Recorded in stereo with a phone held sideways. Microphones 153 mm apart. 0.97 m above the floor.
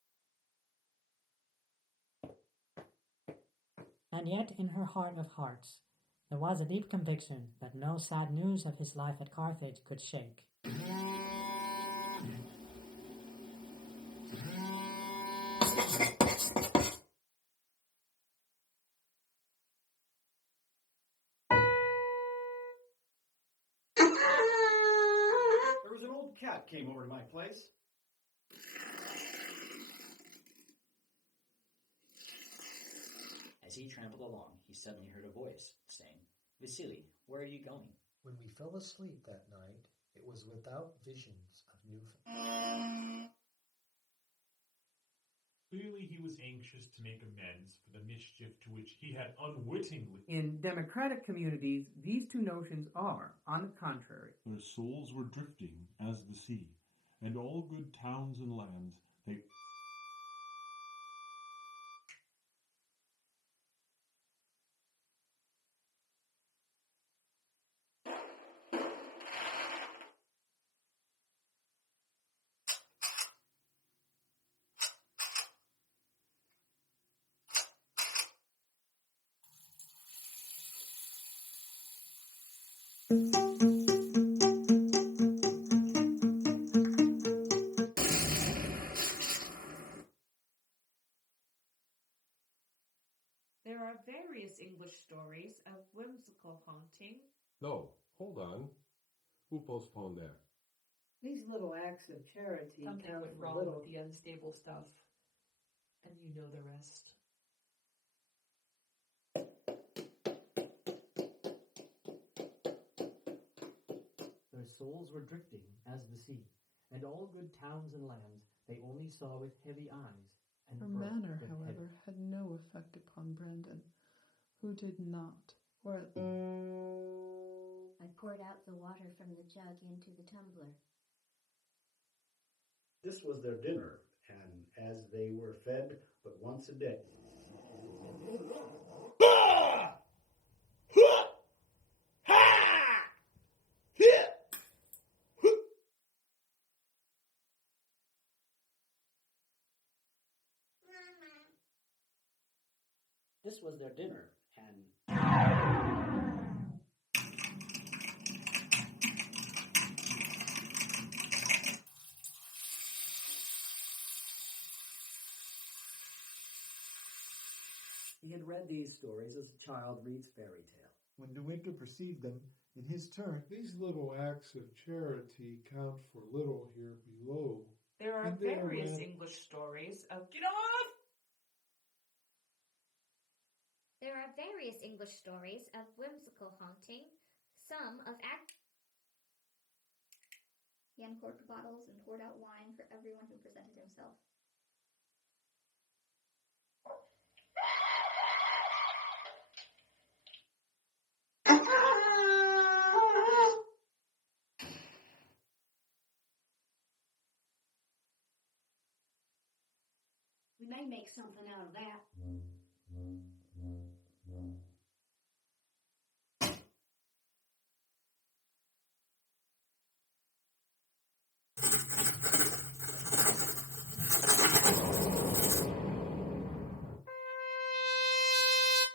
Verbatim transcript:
And yet, in her heart of hearts, there was a deep conviction that no sad news of his life at Carthage could shake. There was an old cat came over to my place. As he trampled along, he suddenly heard a voice saying, "Vasily, where are you going?" When we fell asleep that night, it was without visions of new... Clearly he was anxious to make amends for the mischief to which he had unwittingly... In democratic communities, these two notions are, on the contrary. Their souls were drifting as the sea, and all good towns and lands, they... There are various English stories of whimsical haunting. No, hold on. Who postponed that? These little acts of charity count for a little. The unstable stuff, and you know the rest. Their souls were drifting as the sea, and all good towns and lands they only saw with heavy eyes. And her manner, however, heavy. had no effect upon Brendan, who did not, or at I poured out the water from the jug into the tumbler. This was their dinner, and as they were fed but once a day, This was their dinner, and... He had read these stories as a child reads fairy tale. When De Winter perceived them, in his turn, these little acts of charity count for little here below. There are various are English stories of... Get off! There are various English stories of whimsical haunting, some of act. He uncorked bottles and poured out wine for everyone who presented himself. We may make something out of that.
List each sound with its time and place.
2.2 s footsteps: 15° right (ahead or behind), 1.1 m; by 3.9 s 55° left (ahead or behind), 1.9 m
4.1 s a man speaking: 35° right (ahead or behind), 0.5 m
10.6 s a phone buzzing: 35° left (ahead or behind), 1.6 m
15.6 s writing: 35° left (ahead or behind), 1.4 m
21.5 s a piano: 20° left (ahead or behind), 2 m
24.0 s a scream: 40° left (ahead or behind), 2.5 m
25.8 s a man speaking: 50° left (ahead or behind), 3 m
28.5 s tearing paper: 75° right (ahead or behind), 1.3 m
33.6 s a man speaking: 50° left (ahead or behind), 1.3 m
38.2 s a man speaking: 25° right (ahead or behind), 1.0 m
42.3 s a blender: 60° right (ahead or behind), 0.6 m
45.7 s a man speaking: 50° left (ahead or behind), 3 m
50.3 s a man speaking: 15° right (ahead or behind), 0.8 m
54.5 s a man speaking: 50° left (ahead or behind), 0.7 m
59.5 s a violin: 50° left (ahead or behind), 2 m
62.1 s a finger snap: 25° left (ahead or behind), 1.7 m
68.0 s a pop: 65° left (ahead or behind), 2 m
72.7 s a camera shutter: 65° left (ahead or behind), 3 m
79.4 s a running tap: 40° right (ahead or behind), 1.2 m
83.1 s a guitar: 20° left (ahead or behind), 0.6 m
88.0 s a gunshot: 75° right (ahead or behind), 0.8 m
93.7 s a woman speaking: 65° right (ahead or behind), 0.9 m
97.6 s a man speaking: 35° left (ahead or behind), 0.6 m
101.2 s a man speaking: 55° left (ahead or behind), 3 m
102.8 s a woman speaking: 50° left (ahead or behind), 3 m
109.3 s running footsteps: 15° right (ahead or behind), 1.1 m; by 114.3 s 40° left (ahead or behind), 2.5 m
114.5 s a man speaking: 20° right (ahead or behind), 1.2 m
120.8 s a woman speaking: 30° left (ahead or behind), 0.7 m
126.2 s a guitar: 50° right (ahead or behind), 0.9 m
128.0 s a woman speaking: 30° left (ahead or behind), 1.3 m
133.0 s a man speaking: 45° left (ahead or behind), 3 m
137.0 s a zipper: 55° left (ahead or behind), 1.6 m
139.2 s a scream: 55° left (ahead or behind), 0.6 m
144.5 s a crack: 35° left (ahead or behind), 1.7 m
150.8 s a child speaking: 40° left (ahead or behind), 3 m
153.4 s a man speaking: 35° left (ahead or behind), 1.4 m
155.1 s a whoosh: centre (ahead or behind), 1.6 m
157.1 s typing on a keyboard: 50° right (ahead or behind), 0.9 m
161.9 s a running tap: 35° left (ahead or behind), 3 m
168.2 s a man speaking: 15° right (ahead or behind), 1.2 m
171.2 s a man speaking: 20° right (ahead or behind), 0.9 m
173.5 s a man speaking: 70° left (ahead or behind), 2.5 m
178.0 s a woman speaking: 55° left (ahead or behind), 3 m
180.3 s a shout: 40° left (ahead or behind), 3 m
184.0 s a woman speaking: 70° left (ahead or behind), 0.7 m
188.5 s a crack: 70° right (ahead or behind), 1.0 m
191.0 s a woman speaking: 65° left (ahead or behind), 2.5 m
196.8 s a scream: 60° left (ahead or behind), 3 m
201.4 s a scream: 60° left (ahead or behind), 1.7 m
204.6 s an explosion: 70° left (ahead or behind), 1.5 m
210.6 s a woman speaking: 60° left (ahead or behind), 3 m
212.1 s a whoosh: 30° left (ahead or behind), 0.6 m
216.4 s crushing: 25° left (ahead or behind), 1.9 m
221.6 s writing: 15° right (ahead or behind), 1.2 m
224.6 s an explosion: 35° left (ahead or behind), 3 m
227.1 s a trumpet: 45° left (ahead or behind), 1.9 m